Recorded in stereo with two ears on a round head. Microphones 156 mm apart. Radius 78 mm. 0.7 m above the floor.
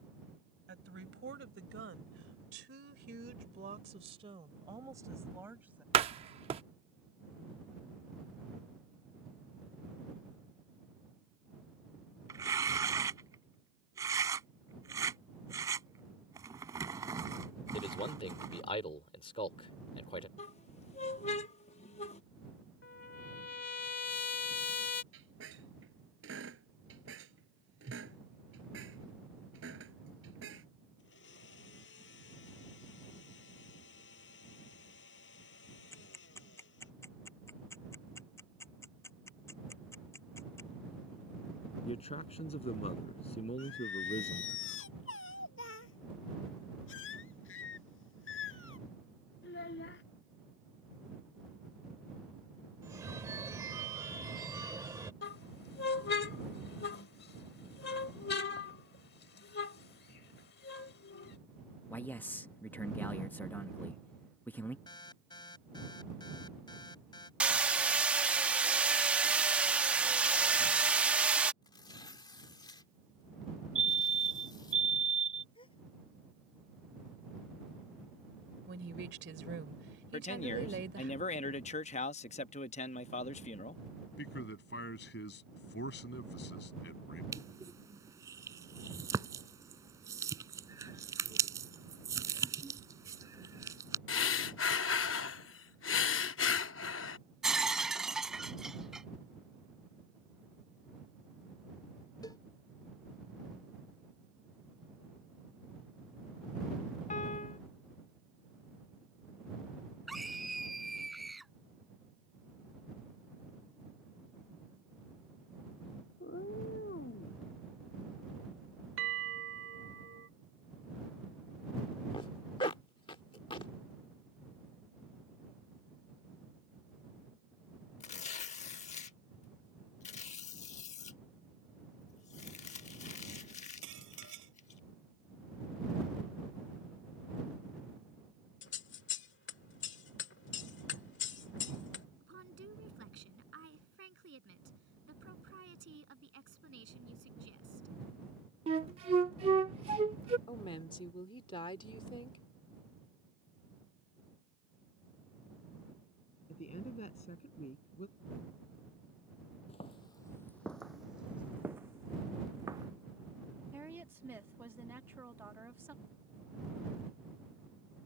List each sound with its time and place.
0.7 s a woman speaking: 70° right (ahead or behind); by 5.8 s 10° right (ahead or behind)
5.9 s a door slam: 35° right (ahead or behind)
12.3 s tearing paper: 20° right (ahead or behind)
17.7 s a man speaking: 30° left (ahead or behind)
20.4 s a squeak: 40° left (ahead or behind)
22.8 s a trumpet: 60° left (ahead or behind)
25.1 s a squeak: 80° right
31.0 s a blender: 70° left (ahead or behind)
35.9 s ticking: 15° left (ahead or behind)
41.9 s a man speaking: 40° left (ahead or behind)
43.6 s singing: 85° left
49.4 s a child speaking: 70° left (ahead or behind)
52.8 s a phone ringing: 20° right (ahead or behind)
55.2 s a squeak: 65° left (ahead or behind)
61.9 s a man speaking: 10° left (ahead or behind)
64.9 s an alarm: 25° left (ahead or behind)
67.4 s hammering: 5° right (ahead or behind)
71.6 s tearing paper: 25° left (ahead or behind)
73.8 s a fire alarm: 40° right (ahead or behind)
75.5 s a gasp: 30° left (ahead or behind)
78.7 s a woman speaking: 65° right (ahead or behind)
80.1 s a man speaking: 40° left (ahead or behind)
84.2 s a man speaking: 75° left (ahead or behind)
87.3 s crushing: 20° right (ahead or behind)
94.1 s breathing: 80° left
97.4 s breaking glass: 5° right (ahead or behind)
102.2 s a cowbell: 25° left (ahead or behind)
107.1 s a piano: 45° left (ahead or behind)
110.1 s a scream: centre (ahead or behind)
116.2 s a cat meowing: 70° left (ahead or behind)
119.0 s a bell: 85° right
122.1 s a zipper: 30° left (ahead or behind)
128.0 s tearing paper: 40° left (ahead or behind)
133.8 s dishes clattering: 80° right
138.6 s scissors: 80° left
142.2 s a woman speaking: 75° right (ahead or behind)
148.7 s a flute: 35° right (ahead or behind)
150.5 s a woman speaking: 30° left (ahead or behind)
156.5 s a woman speaking: 40° left (ahead or behind)
159.7 s footsteps: 40° left (ahead or behind); by 162.9 s 20° right (ahead or behind)
163.7 s a woman speaking: 15° right (ahead or behind)